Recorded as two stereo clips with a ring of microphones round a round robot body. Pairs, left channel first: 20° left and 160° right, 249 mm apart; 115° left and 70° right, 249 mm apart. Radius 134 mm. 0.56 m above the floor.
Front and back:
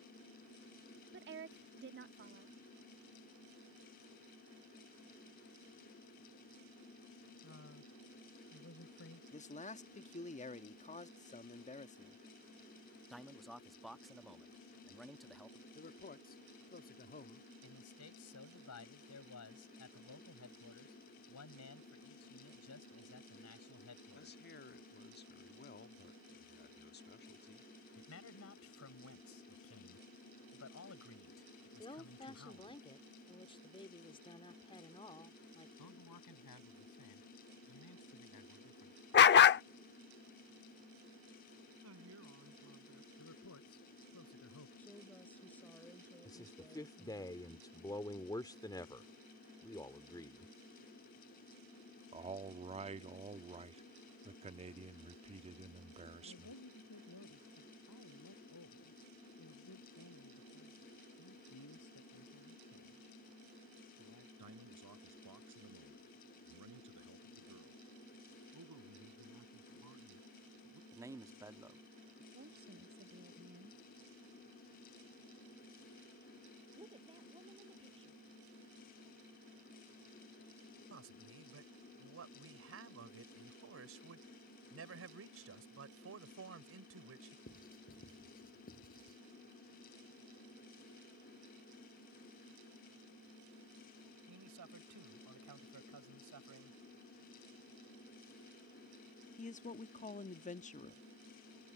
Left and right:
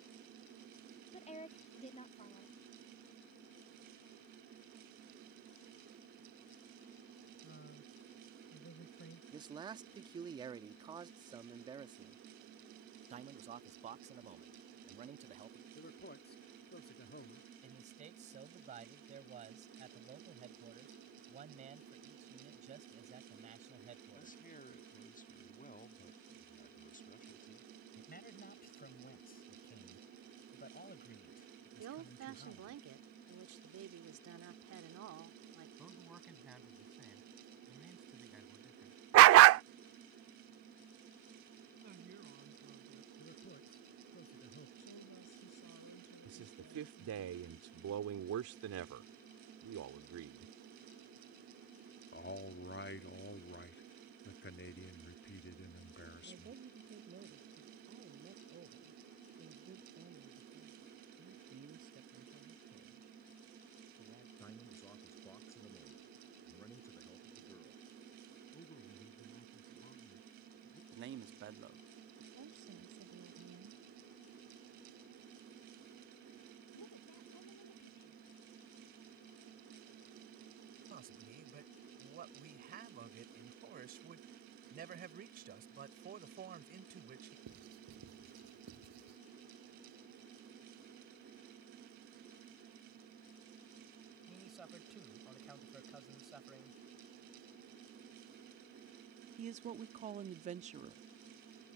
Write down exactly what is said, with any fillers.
But Eric did not follow. This last peculiarity caused some embarrassment. Diamond was off his box in a moment, and running to the help of the reports closer to home. In the states so divided, there was, at the local headquarters, one man for each unit, just as at the national headquarters. As here, it was very well, but it had no specialty. It mattered not from whence it came, but all agreed it was the old-fashioned blanket, in which the baby was done up head and all, like both work and hand were the same, and names for the guys were different. From here on, the report closer to home. This is the fifth day, and it's blowing worse than ever. We all agreed. All right, all right, the Canadian repeated in embarrassment. The name is Bedlow. Possibly, but what we have of it in Horace would never have reached us but for the forms into which he suffered too on account of their cousin's suffering. He is what we call an adventurer.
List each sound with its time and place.
1.1 s a woman speaking: 170° left
7.4 s a woman speaking: 65° left
9.3 s a man speaking: 10° right
13.1 s a man speaking: 65° right
15.8 s a man speaking: 70° left
17.6 s a man speaking: 5° right
24.1 s a man speaking: 60° left
27.9 s a man speaking: 55° left
31.8 s a woman speaking: 45° right
35.8 s a man speaking: 20° left
39.1 s a dog barking: 30° right
41.8 s a woman speaking: 120° right
43.2 s a man speaking: 55° left
44.8 s a woman speaking: 105° left
46.2 s a man speaking: 50° right
52.1 s a man speaking: 145° left
56.2 s a woman speaking: 10° right
61.2 s a man speaking: 10° right
64.4 s a man speaking: 170° right
68.5 s a man speaking: 175° left
70.9 s a man speaking: 85° right
72.3 s a woman speaking: 105° right
76.7 s a woman speaking: 130° left
80.9 s a man speaking: 125° right
87.5 s writing: 35° right
94.3 s a man speaking: 155° right
99.4 s a woman speaking: 20° right